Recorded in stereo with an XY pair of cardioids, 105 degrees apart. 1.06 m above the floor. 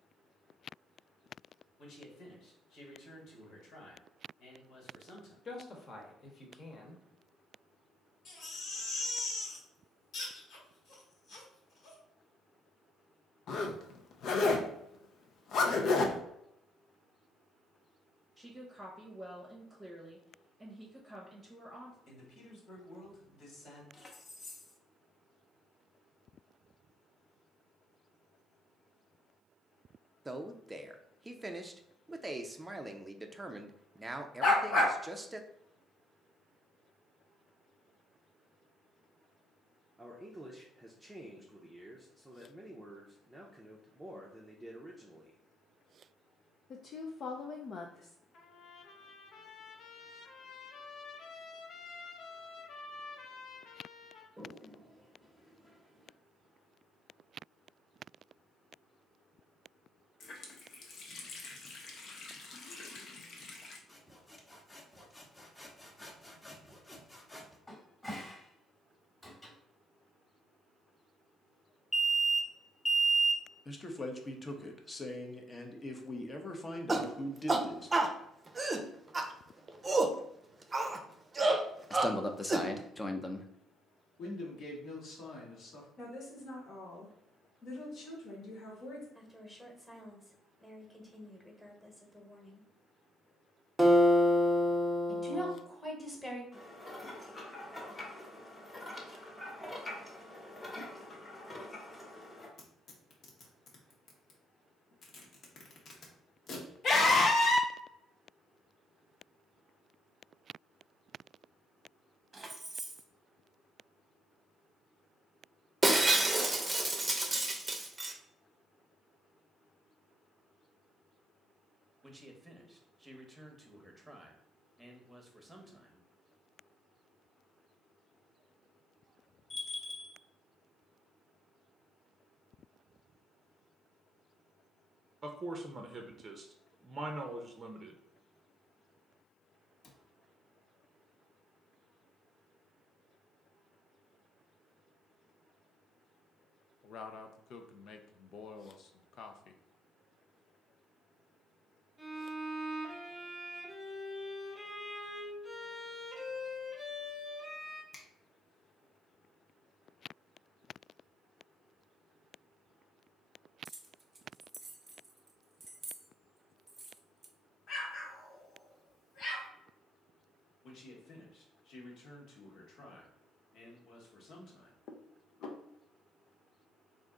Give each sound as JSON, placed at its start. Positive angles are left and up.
{"t": 1.8, "sound": "a man speaking", "azimuth_deg": 70, "distance_m": 1.8}
{"t": 5.5, "sound": "a man speaking", "azimuth_deg": 40, "distance_m": 1.2}
{"t": 8.2, "sound": "a baby crying", "azimuth_deg": 65, "distance_m": 1.5}
{"t": 13.5, "sound": "a zipper", "azimuth_deg": 60, "distance_m": 0.6}
{"t": 18.4, "sound": "a woman speaking", "azimuth_deg": -20, "distance_m": 0.8}
{"t": 22.1, "sound": "a man speaking", "azimuth_deg": 70, "distance_m": 1.7}
{"t": 23.9, "sound": "keys jangling", "azimuth_deg": 35, "distance_m": 0.9}
{"t": 30.2, "sound": "a man speaking", "azimuth_deg": -15, "distance_m": 0.5}
{"t": 34.4, "sound": "a dog barking", "azimuth_deg": 65, "distance_m": 1.4}
{"t": 40.0, "sound": "a man speaking", "azimuth_deg": -10, "distance_m": 0.7}
{"t": 46.7, "sound": "a woman speaking", "azimuth_deg": 50, "distance_m": 0.5}
{"t": 48.3, "sound": "a trumpet", "azimuth_deg": 60, "distance_m": 0.7}
{"t": 54.4, "sound": "a toilet flushing", "azimuth_deg": 5, "distance_m": 1.1}
{"t": 60.2, "sound": "a running tap", "azimuth_deg": 55, "distance_m": 0.9}
{"t": 63.9, "sound": "sawing", "azimuth_deg": 15, "distance_m": 1.0}
{"t": 67.7, "sound": "a cupboard door", "azimuth_deg": 20, "distance_m": 1.3}
{"t": 71.9, "sound": "an alarm", "azimuth_deg": 15, "distance_m": 0.7}
{"t": 73.7, "sound": "a man speaking", "azimuth_deg": 20, "distance_m": 0.8}
{"t": 76.9, "sound": "a shout", "azimuth_deg": -25, "distance_m": 0.7}
{"t": 81.9, "sound": "a man speaking", "azimuth_deg": 15, "distance_m": 0.6}
{"t": 84.2, "sound": "a man speaking", "azimuth_deg": 60, "distance_m": 1.6}
{"t": 86.0, "sound": "a woman speaking", "azimuth_deg": 50, "distance_m": 1.3}
{"t": 89.2, "sound": "a woman speaking", "azimuth_deg": 5, "distance_m": 1.3}
{"t": 93.8, "sound": "a guitar", "azimuth_deg": 5, "distance_m": 0.8}
{"t": 95.1, "sound": "a woman speaking", "azimuth_deg": 10, "distance_m": 1.4}
{"t": 96.5, "sound": "dishes clattering", "azimuth_deg": 20, "distance_m": 1.2}
{"t": 102.6, "sound": "tearing paper", "azimuth_deg": 55, "distance_m": 1.1}
{"t": 106.8, "sound": "a scream", "azimuth_deg": 60, "distance_m": 1.3}
{"t": 112.3, "sound": "keys jangling", "azimuth_deg": -25, "distance_m": 0.9}
{"t": 115.8, "sound": "breaking glass", "azimuth_deg": -15, "distance_m": 0.8}
{"t": 122.0, "sound": "a man speaking", "azimuth_deg": -10, "distance_m": 1.0}
{"t": 129.5, "sound": "a bell", "azimuth_deg": 45, "distance_m": 1.2}
{"t": 135.2, "sound": "a man speaking", "azimuth_deg": -30, "distance_m": 0.6}
{"t": 139.8, "sound": "a cupboard door", "azimuth_deg": 50, "distance_m": 0.9}
{"t": 146.8, "sound": "a man speaking", "azimuth_deg": 60, "distance_m": 0.6}
{"t": 152.0, "sound": "a violin", "azimuth_deg": 5, "distance_m": 0.8}
{"t": 157.9, "sound": "a finger snap", "azimuth_deg": 30, "distance_m": 0.8}
{"t": 163.7, "sound": "keys jangling", "azimuth_deg": -25, "distance_m": 0.9}
{"t": 167.7, "sound": "an explosion", "azimuth_deg": 60, "distance_m": 1.6}
{"t": 170.6, "sound": "a man speaking", "azimuth_deg": 65, "distance_m": 1.3}
{"t": 174.9, "sound": "dishes clattering", "azimuth_deg": 70, "distance_m": 0.6}